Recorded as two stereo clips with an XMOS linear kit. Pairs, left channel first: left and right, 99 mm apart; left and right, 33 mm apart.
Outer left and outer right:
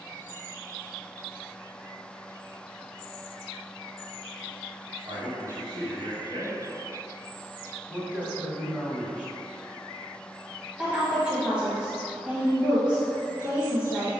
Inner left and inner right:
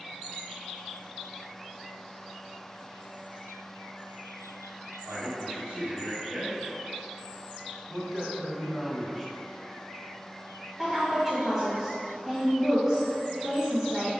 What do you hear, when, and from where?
5.0 s a man speaking: 45° right (ahead or behind), 1.5 m
7.9 s a man speaking: 10° right (ahead or behind), 1.3 m
10.8 s a woman speaking: 10° right (ahead or behind), 1.4 m